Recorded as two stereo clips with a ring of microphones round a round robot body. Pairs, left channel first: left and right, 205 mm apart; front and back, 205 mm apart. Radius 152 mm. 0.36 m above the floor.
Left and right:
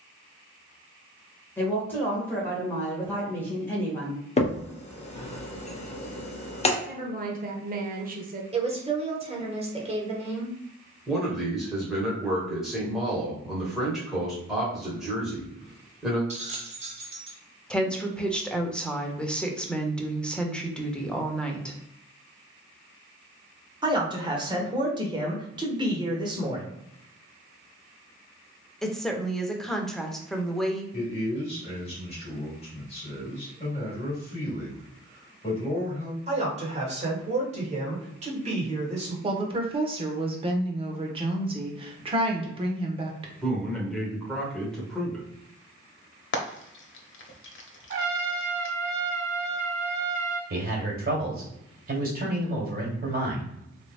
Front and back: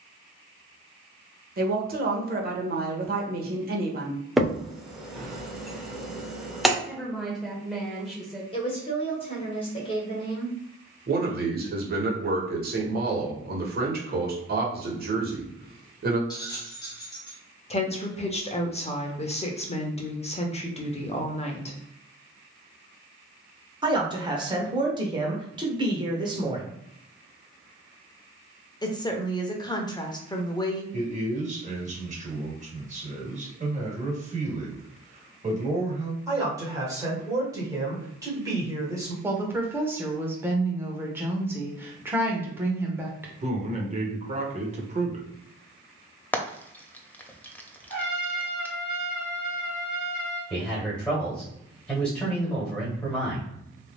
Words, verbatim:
They walked along for about a mile without meeting anyone. Never mind that man, she said. It was filial tenderness that gave the name. One of these has been at work at Saint Malo on the French coast opposite Jersey. In a Tents were pitched outside with six men doing sentry duty all night. I ought to have sent word to him to be here this morning. It certainly is a contrast from the way... It is, as Mister Wilkesmith says, a matter of feeling. But Lord help... I ought to have sent word to him to be here this... While the professor was bending over Jonesy, trying to bring him back to... Boone and Davy Crockett to prove it. He had her troubles and was turning them over in her mind.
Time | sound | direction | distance
1.6 | a woman speaking | 170° left | 1.2 m
4.4 | a crack | 90° left | 1.1 m
6.8 | a woman speaking | 90° right | 1.0 m
8.5 | a woman speaking | 50° right | 1.5 m
11.1 | a man speaking | straight behind | 1.4 m
16.3 | a bell | 60° right | 1.4 m
17.7 | a woman speaking | 10° left | 0.9 m
23.8 | a man speaking | 135° right | 0.9 m
28.8 | a woman speaking | 5° left | 0.8 m
30.9 | a man speaking | 140° left | 2 m
36.3 | a man speaking | 115° right | 1.6 m
39.2 | a woman speaking | 115° right | 0.8 m
43.4 | a man speaking | 175° left | 1.1 m
46.3 | frying | 80° left | 0.9 m
47.9 | a trumpet | 75° right | 1.5 m
50.5 | a man speaking | 85° right | 2.0 m